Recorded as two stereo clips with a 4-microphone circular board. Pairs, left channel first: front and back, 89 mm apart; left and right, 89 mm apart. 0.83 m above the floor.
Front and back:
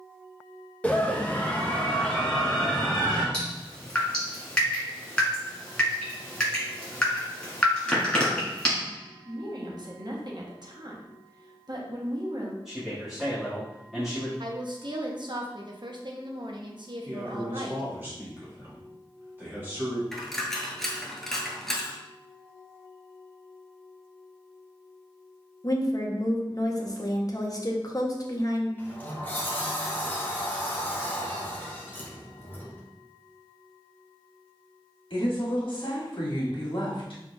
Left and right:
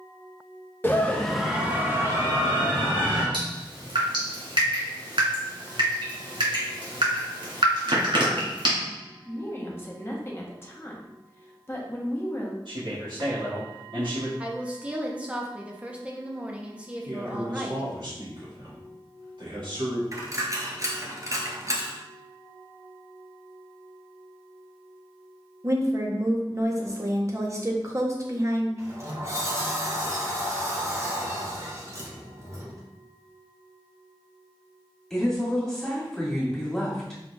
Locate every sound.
0.8 s a scream: 55° left, 0.9 m; by 3.2 s 80° right, 1.6 m
3.3 s dripping: 80° right, 1.9 m
9.2 s a woman speaking: 150° left, 1.0 m
12.7 s a man speaking: 95° right, 1.7 m
14.4 s a woman speaking: 165° right, 0.7 m
17.1 s a man speaking: 115° right, 2 m
20.1 s a dropped coin: 85° right, 0.9 m
25.6 s a woman speaking: 40° right, 0.9 m
28.8 s a sliding door: 55° right, 0.9 m
35.1 s a woman speaking: 5° left, 1.9 m